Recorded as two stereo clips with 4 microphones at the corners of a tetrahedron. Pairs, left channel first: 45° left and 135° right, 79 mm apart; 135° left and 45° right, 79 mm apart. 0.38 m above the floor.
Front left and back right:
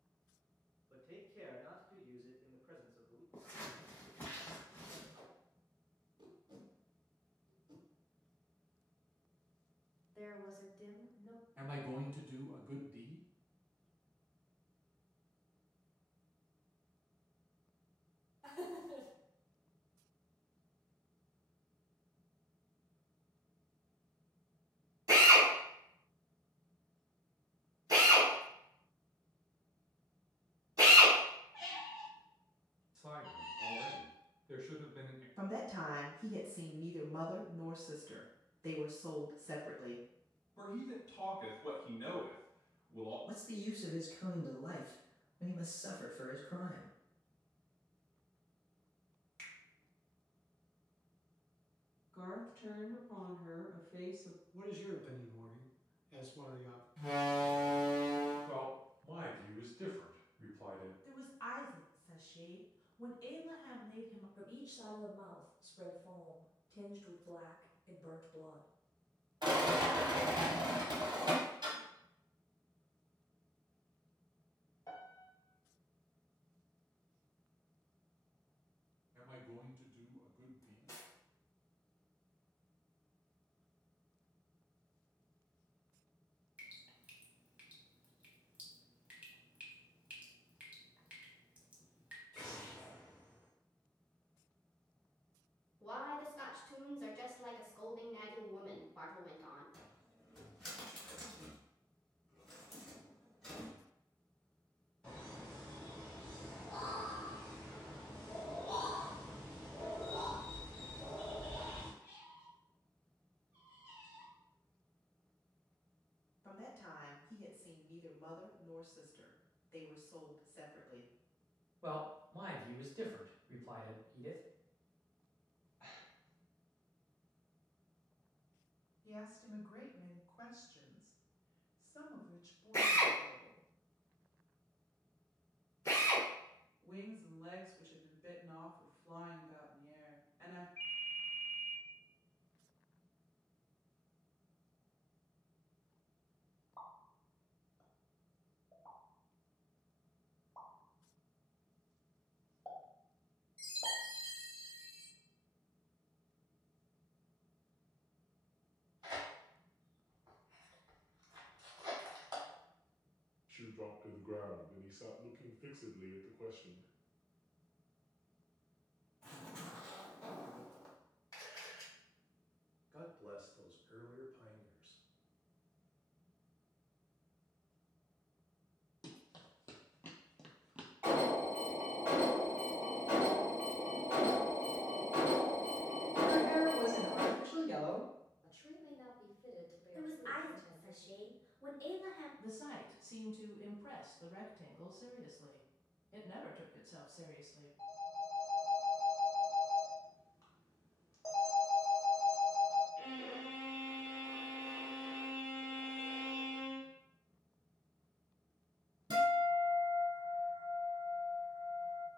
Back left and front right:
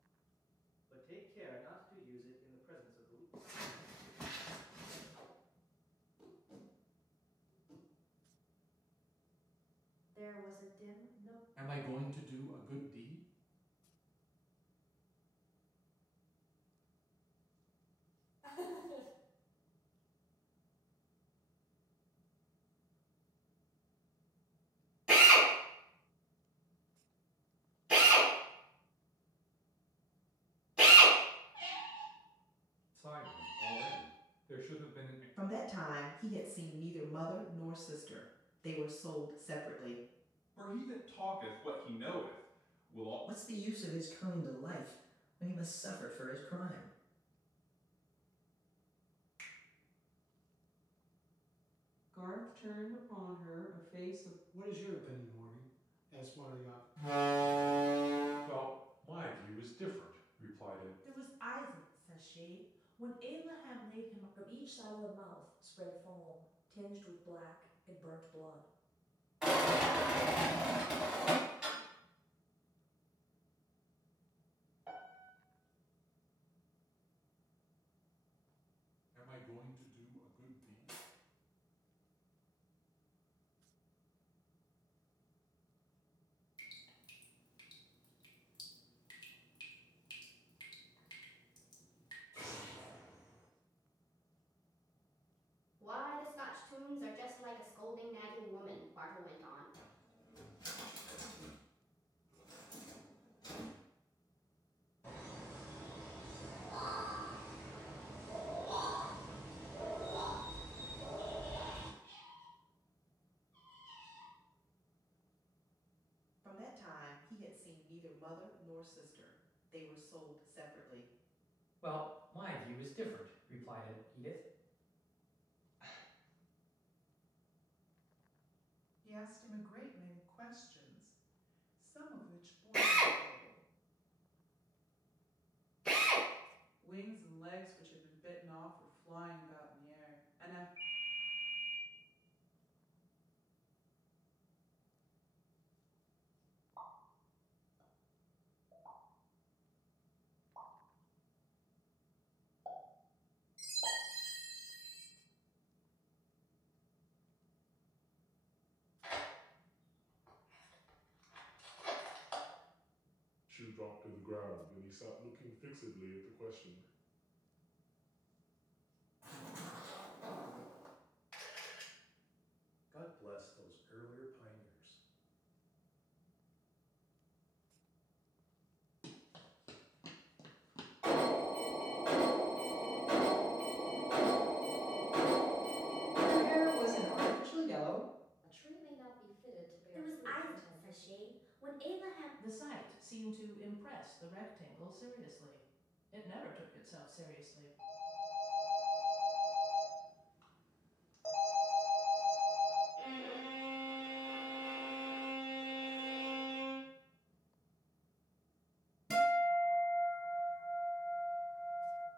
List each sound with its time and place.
0.9 s a man speaking: straight behind, 1.4 m
3.3 s scissors: 65° left, 1.0 m
5.1 s tape being pulled: 125° right, 0.7 m
10.2 s a woman speaking: 35° right, 0.9 m
11.6 s a man speaking: 110° right, 0.8 m
18.4 s laughter: 135° left, 1.1 m
25.1 s a drill: 125° right, 1.2 m
31.5 s a squeak: 140° left, 1.1 m
33.0 s a man speaking: 155° left, 0.9 m
35.4 s a woman speaking: 140° right, 1.8 m
40.6 s a man speaking: 75° left, 1.3 m
43.3 s a man speaking: 55° left, 0.9 m
49.4 s a finger snap: 100° left, 1.1 m
52.1 s a woman speaking: 65° left, 1.3 m
54.5 s a man speaking: 125° left, 1.5 m
57.0 s a door slam: 130° left, 1.4 m
58.5 s a man speaking: 145° right, 1.5 m
61.0 s a woman speaking: 50° left, 1.6 m
64.3 s a woman speaking: 55° left, 1.7 m
69.4 s a rattle: 130° right, 0.9 m
74.9 s a piano: 20° left, 0.8 m
79.1 s a man speaking: 175° right, 1.2 m
80.6 s cutlery clinking: 55° left, 0.6 m
86.6 s dripping: 155° left, 0.6 m
92.3 s an explosion: 125° left, 1.3 m
95.8 s a woman speaking: 30° right, 1.7 m
99.7 s a cupboard door: 130° left, 1.2 m
105.0 s laughter: 105° left, 1.5 m
112.0 s a squeak: 170° left, 0.9 m
116.4 s a woman speaking: 5° left, 1.2 m
121.8 s a man speaking: 170° right, 1.1 m
125.6 s breathing: 75° left, 1.4 m
129.0 s a woman speaking: 50° left, 1.4 m
132.7 s a drill: 60° left, 0.7 m
136.8 s a woman speaking: 165° right, 1.5 m
140.8 s a ringtone: 120° left, 1.2 m
146.8 s a pop: 25° right, 0.7 m
153.6 s a chime: 175° left, 1.6 m
159.0 s tearing paper: 155° right, 1.1 m
163.5 s a man speaking: 85° right, 0.9 m
169.2 s a zipper: 20° right, 0.8 m
171.3 s a camera shutter: 60° left, 1.3 m
172.9 s a man speaking: 160° left, 0.9 m
179.0 s running footsteps: 65° left, 0.9 m; by 180.9 s 160° left, 0.6 m
181.0 s an alarm: 170° right, 2.0 m
186.3 s a woman speaking: 145° right, 1.5 m
188.4 s a woman speaking: 60° left, 1.1 m
189.9 s a woman speaking: 40° left, 1.7 m
192.4 s a woman speaking: 45° left, 0.9 m
197.8 s a phone ringing: 80° left, 1.0 m
203.0 s a violin: 130° left, 1.1 m
209.1 s a guitar: 140° right, 1.2 m